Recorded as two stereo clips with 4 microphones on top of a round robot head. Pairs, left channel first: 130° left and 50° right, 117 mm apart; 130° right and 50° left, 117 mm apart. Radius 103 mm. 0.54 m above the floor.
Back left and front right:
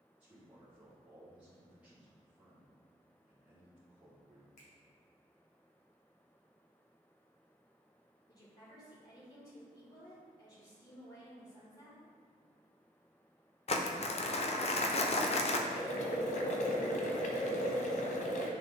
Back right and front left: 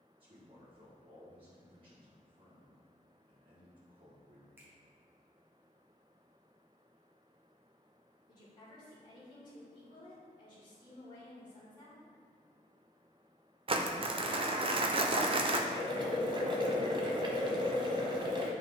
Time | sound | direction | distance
0.2 | a man speaking | 25° left | 2.0 m
4.6 | a finger snap | 125° left | 2.5 m
8.3 | a woman speaking | straight behind | 2.5 m
13.7 | crumpling | 95° left | 0.8 m
15.7 | boiling | 105° left | 0.9 m